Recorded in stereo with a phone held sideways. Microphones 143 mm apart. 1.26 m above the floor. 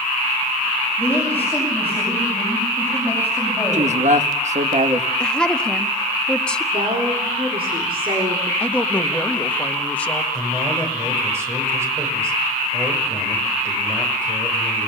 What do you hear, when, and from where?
1.0 s a man speaking: 10° left (ahead or behind), 8.5 m
3.7 s a man speaking: 55° right (ahead or behind), 2 m
5.2 s a woman speaking: 5° left (ahead or behind), 1.7 m
6.7 s a woman speaking: 40° right (ahead or behind), 4 m
8.6 s a woman speaking: 10° left (ahead or behind), 1.8 m
10.3 s a man speaking: 20° right (ahead or behind), 6.5 m